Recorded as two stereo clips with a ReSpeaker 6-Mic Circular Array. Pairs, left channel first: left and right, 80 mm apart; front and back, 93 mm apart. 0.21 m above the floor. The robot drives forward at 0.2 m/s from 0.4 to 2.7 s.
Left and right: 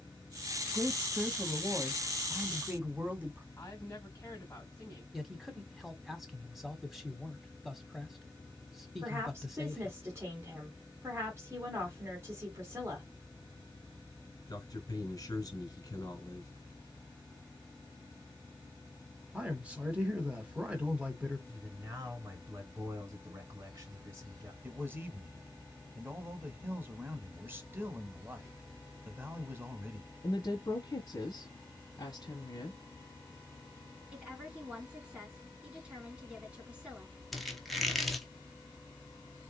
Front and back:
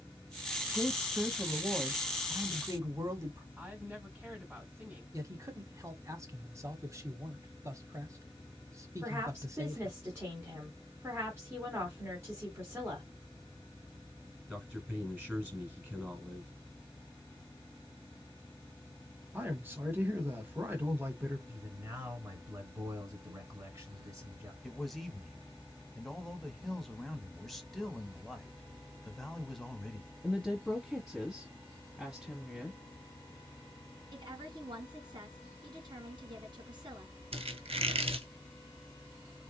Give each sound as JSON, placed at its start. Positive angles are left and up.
{"t": 0.7, "sound": "a woman speaking", "azimuth_deg": -120, "distance_m": 1.0}
{"t": 3.6, "sound": "a woman speaking", "azimuth_deg": 120, "distance_m": 1.6}
{"t": 5.1, "sound": "a man speaking", "azimuth_deg": -175, "distance_m": 1.1}
{"t": 9.0, "sound": "a woman speaking", "azimuth_deg": -130, "distance_m": 1.9}
{"t": 14.5, "sound": "a man speaking", "azimuth_deg": 110, "distance_m": 2.0}
{"t": 19.3, "sound": "a man speaking", "azimuth_deg": -145, "distance_m": 1.2}
{"t": 21.5, "sound": "a man speaking", "azimuth_deg": -135, "distance_m": 2.5}
{"t": 24.6, "sound": "a man speaking", "azimuth_deg": -85, "distance_m": 1.0}
{"t": 30.2, "sound": "a woman speaking", "azimuth_deg": 95, "distance_m": 1.5}
{"t": 34.1, "sound": "a woman speaking", "azimuth_deg": -165, "distance_m": 2.5}
{"t": 37.3, "sound": "a squeak", "azimuth_deg": 180, "distance_m": 0.8}